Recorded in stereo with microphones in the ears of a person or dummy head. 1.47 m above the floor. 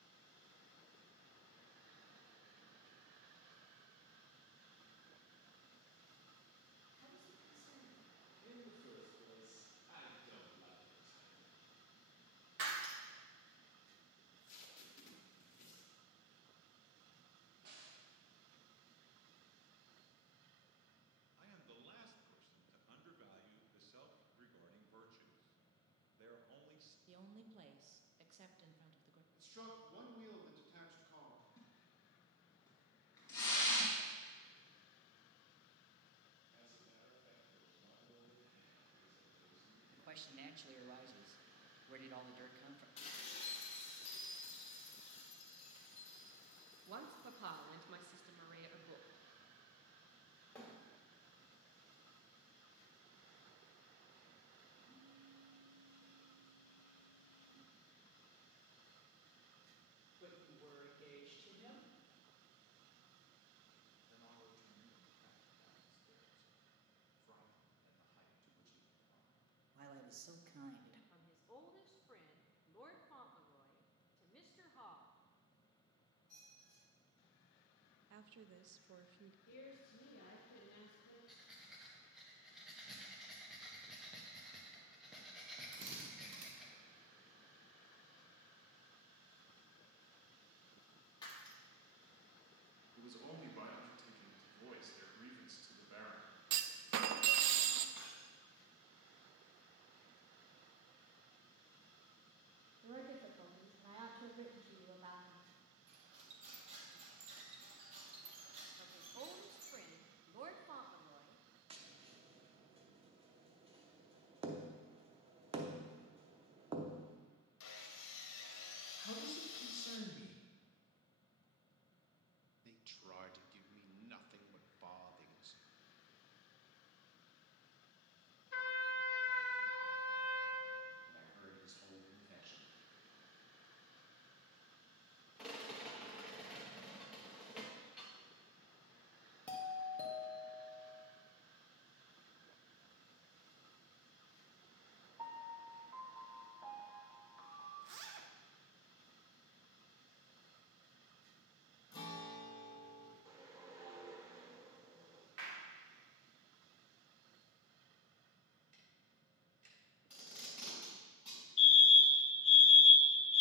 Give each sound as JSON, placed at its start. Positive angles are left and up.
{"t": 6.9, "sound": "a man speaking", "side_deg": -85, "distance_m": 3.0}
{"t": 8.4, "sound": "a man speaking", "side_deg": -45, "distance_m": 2.5}
{"t": 12.6, "sound": "breaking glass", "side_deg": -70, "distance_m": 2.0}
{"t": 14.2, "sound": "tape being pulled", "side_deg": 45, "distance_m": 1.7}
{"t": 17.6, "sound": "a crack", "side_deg": -50, "distance_m": 1.5}
{"t": 21.4, "sound": "a man speaking", "side_deg": -70, "distance_m": 1.1}
{"t": 27.1, "sound": "a woman speaking", "side_deg": -35, "distance_m": 0.7}
{"t": 29.3, "sound": "a man speaking", "side_deg": -50, "distance_m": 2.0}
{"t": 31.6, "sound": "a splash", "side_deg": 20, "distance_m": 2.5}
{"t": 36.5, "sound": "a man speaking", "side_deg": -40, "distance_m": 3.0}
{"t": 39.9, "sound": "a man speaking", "side_deg": -45, "distance_m": 0.7}
{"t": 43.0, "sound": "dishes clattering", "side_deg": 35, "distance_m": 0.9}
{"t": 46.9, "sound": "a woman speaking", "side_deg": -50, "distance_m": 0.9}
{"t": 50.5, "sound": "a thud", "side_deg": 10, "distance_m": 2.5}
{"t": 54.8, "sound": "a phone buzzing", "side_deg": -65, "distance_m": 3.0}
{"t": 60.2, "sound": "a woman speaking", "side_deg": -30, "distance_m": 3.5}
{"t": 64.1, "sound": "a man speaking", "side_deg": -85, "distance_m": 2.5}
{"t": 69.8, "sound": "a man speaking", "side_deg": -55, "distance_m": 0.8}
{"t": 71.1, "sound": "a woman speaking", "side_deg": 0, "distance_m": 0.6}
{"t": 76.3, "sound": "a squeak", "side_deg": -45, "distance_m": 4.0}
{"t": 78.1, "sound": "a woman speaking", "side_deg": -60, "distance_m": 0.5}
{"t": 79.5, "sound": "a woman speaking", "side_deg": 60, "distance_m": 1.4}
{"t": 81.3, "sound": "breathing", "side_deg": 0, "distance_m": 1.3}
{"t": 85.7, "sound": "a drill", "side_deg": -35, "distance_m": 1.9}
{"t": 91.2, "sound": "breaking glass", "side_deg": 25, "distance_m": 1.2}
{"t": 93.0, "sound": "a man speaking", "side_deg": -75, "distance_m": 2.0}
{"t": 96.5, "sound": "a clunk", "side_deg": -55, "distance_m": 0.5}
{"t": 98.0, "sound": "cutlery clinking", "side_deg": -10, "distance_m": 1.2}
{"t": 102.8, "sound": "a woman speaking", "side_deg": -35, "distance_m": 0.6}
{"t": 105.9, "sound": "cutlery clinking", "side_deg": -35, "distance_m": 1.6}
{"t": 108.8, "sound": "a woman speaking", "side_deg": -40, "distance_m": 0.8}
{"t": 111.7, "sound": "tapping", "side_deg": -35, "distance_m": 0.7}
{"t": 117.6, "sound": "sawing", "side_deg": 70, "distance_m": 1.1}
{"t": 119.0, "sound": "a man speaking", "side_deg": 60, "distance_m": 1.3}
{"t": 122.6, "sound": "a man speaking", "side_deg": -50, "distance_m": 0.6}
{"t": 128.5, "sound": "a trumpet", "side_deg": 55, "distance_m": 0.9}
{"t": 131.1, "sound": "a man speaking", "side_deg": -40, "distance_m": 2.0}
{"t": 135.4, "sound": "a rattle", "side_deg": 0, "distance_m": 1.3}
{"t": 139.5, "sound": "a doorbell", "side_deg": 10, "distance_m": 1.4}
{"t": 145.2, "sound": "a piano", "side_deg": -5, "distance_m": 1.1}
{"t": 147.8, "sound": "a zipper", "side_deg": -60, "distance_m": 0.7}
{"t": 151.9, "sound": "a guitar", "side_deg": 25, "distance_m": 1.3}
{"t": 153.2, "sound": "a whoosh", "side_deg": -20, "distance_m": 0.8}
{"t": 155.4, "sound": "a clap", "side_deg": -75, "distance_m": 3.0}
{"t": 158.7, "sound": "ticking", "side_deg": -45, "distance_m": 1.3}
{"t": 160.1, "sound": "tape being pulled", "side_deg": -5, "distance_m": 3.5}
{"t": 161.6, "sound": "a fire alarm", "side_deg": 30, "distance_m": 0.9}